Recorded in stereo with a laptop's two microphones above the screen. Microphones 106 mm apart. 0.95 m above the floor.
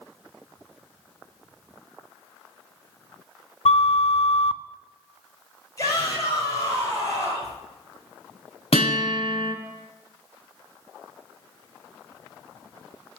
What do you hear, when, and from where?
3.6 s a flute: 85° left, 0.5 m
5.8 s a shout: 30° left (ahead or behind), 6.5 m
8.7 s a guitar: 75° left (ahead or behind), 3 m